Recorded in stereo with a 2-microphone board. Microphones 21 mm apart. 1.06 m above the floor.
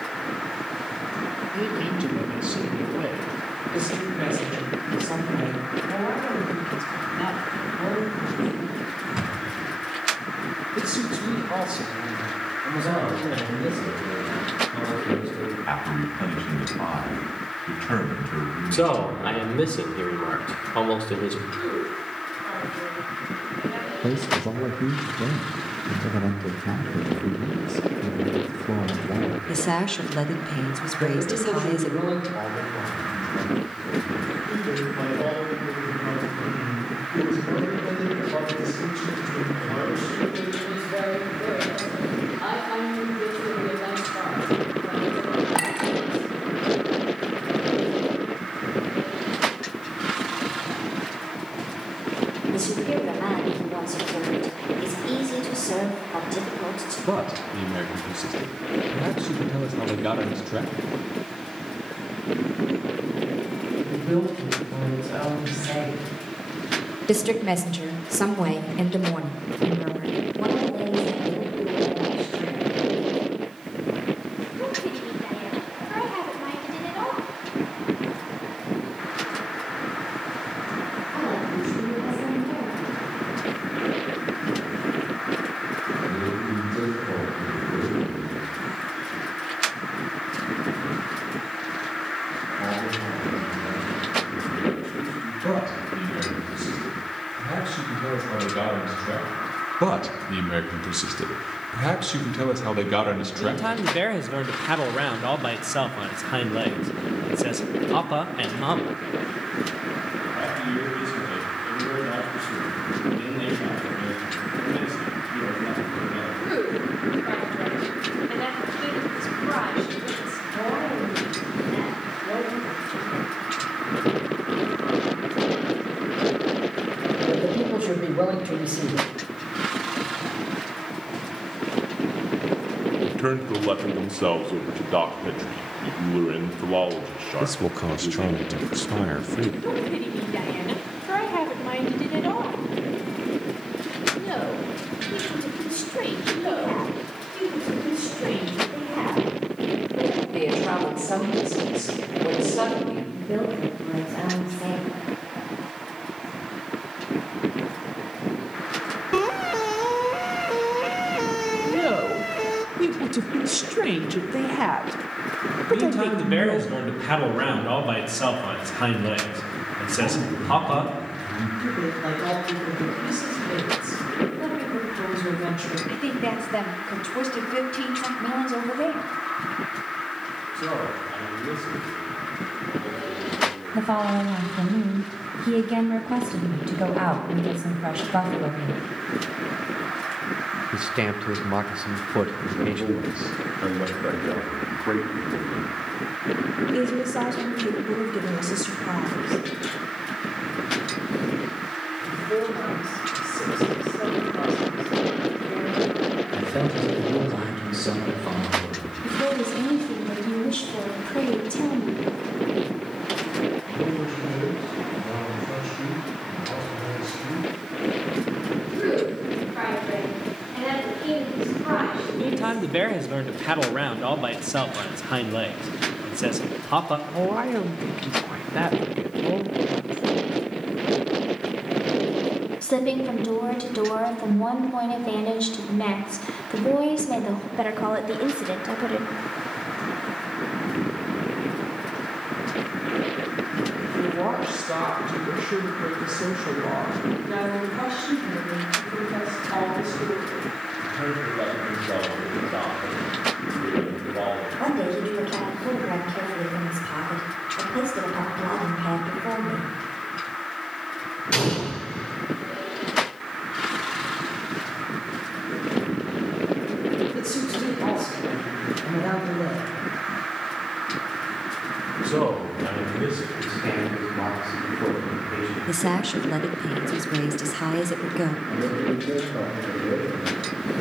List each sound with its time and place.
1.5 s a man speaking: 55° right (ahead or behind), 1.3 m
3.7 s a woman speaking: 70° right (ahead or behind), 2.5 m
5.8 s a woman speaking: 50° left (ahead or behind), 2.5 m
9.1 s a thud: 20° right (ahead or behind), 1.6 m
10.8 s a man speaking: 45° right (ahead or behind), 1.7 m
12.8 s a man speaking: 65° right (ahead or behind), 5.5 m
15.7 s a man speaking: 60° left (ahead or behind), 1.7 m
18.7 s a man speaking: 75° left (ahead or behind), 1.1 m
21.5 s a woman speaking: 50° right (ahead or behind), 6.5 m
24.0 s a man speaking: 10° left (ahead or behind), 0.7 m
29.5 s a woman speaking: 30° left (ahead or behind), 0.6 m
31.0 s a man speaking: 55° right (ahead or behind), 3 m
32.3 s a man speaking: 15° left (ahead or behind), 4 m
34.5 s a man speaking: 10° left (ahead or behind), 4.5 m
40.6 s a woman speaking: 55° right (ahead or behind), 3 m
45.5 s a clink: 5° right (ahead or behind), 1.0 m
52.5 s a woman speaking: 35° left (ahead or behind), 3.5 m
57.1 s a man speaking: 35° right (ahead or behind), 0.7 m
63.8 s a woman speaking: 50° right (ahead or behind), 5.5 m
67.1 s a woman speaking: 5° right (ahead or behind), 0.8 m
70.4 s a woman speaking: 20° right (ahead or behind), 6 m
74.6 s a woman speaking: centre (ahead or behind), 2 m
81.1 s a woman speaking: 35° right (ahead or behind), 6.5 m
86.0 s a man speaking: 5° right (ahead or behind), 5 m
92.6 s a man speaking: 20° right (ahead or behind), 6 m
95.4 s a man speaking: 10° right (ahead or behind), 5 m
99.8 s a man speaking: 25° right (ahead or behind), 1.1 m
103.4 s a man speaking: 20° right (ahead or behind), 0.5 m
110.2 s a man speaking: 20° right (ahead or behind), 6 m
116.4 s a woman speaking: 20° left (ahead or behind), 2.5 m
120.5 s a woman speaking: 5° left (ahead or behind), 2.5 m
127.3 s a man speaking: 75° right (ahead or behind), 1.6 m
133.0 s a man speaking: 40° right (ahead or behind), 0.7 m
137.4 s a man speaking: 5° right (ahead or behind), 0.5 m
139.6 s a woman speaking: 60° left (ahead or behind), 1.2 m
144.1 s a woman speaking: 85° left, 1.1 m
146.3 s a woman speaking: 55° right (ahead or behind), 4.5 m
150.3 s a woman speaking: 10° left (ahead or behind), 4.5 m
153.1 s a woman speaking: 20° right (ahead or behind), 2.5 m
159.1 s a squeak: 10° left (ahead or behind), 0.7 m
161.7 s a woman speaking: 15° right (ahead or behind), 0.5 m
165.7 s a man speaking: 10° left (ahead or behind), 1.9 m
169.9 s a man speaking: 70° right (ahead or behind), 2.5 m
171.6 s a man speaking: 60° right (ahead or behind), 2.5 m
173.0 s a woman speaking: 50° right (ahead or behind), 3.5 m
175.9 s a woman speaking: 50° left (ahead or behind), 1.5 m
180.5 s a man speaking: 30° left (ahead or behind), 2.5 m
183.7 s a woman speaking: 50° right (ahead or behind), 1.0 m
190.7 s a man speaking: 45° right (ahead or behind), 0.5 m
192.5 s a man speaking: 55° right (ahead or behind), 1.3 m
196.7 s a woman speaking: 25° right (ahead or behind), 1.7 m
202.0 s a woman speaking: 45° left (ahead or behind), 4.5 m
206.3 s a man speaking: 25° right (ahead or behind), 2 m
209.0 s a woman speaking: 60° left (ahead or behind), 2 m
213.7 s a man speaking: 5° right (ahead or behind), 4.5 m
218.8 s a woman speaking: 70° right (ahead or behind), 3.5 m
222.2 s a man speaking: 30° right (ahead or behind), 0.6 m
227.1 s a woman speaking: 75° right (ahead or behind), 0.6 m
232.6 s a woman speaking: 50° left (ahead or behind), 1.1 m
237.6 s a woman speaking: 45° right (ahead or behind), 0.7 m
243.8 s a woman speaking: 45° right (ahead or behind), 1.3 m
247.2 s a woman speaking: 45° right (ahead or behind), 5 m
250.8 s a man speaking: 65° right (ahead or behind), 2.5 m
254.6 s a woman speaking: 70° right (ahead or behind), 5 m
261.3 s an explosion: 55° left (ahead or behind), 1.9 m
267.1 s a man speaking: 5° right (ahead or behind), 3.5 m
272.0 s a man speaking: 60° right (ahead or behind), 3 m
273.4 s a man speaking: 35° right (ahead or behind), 3 m
275.7 s a woman speaking: 5° right (ahead or behind), 0.8 m
278.5 s a man speaking: 40° right (ahead or behind), 2.5 m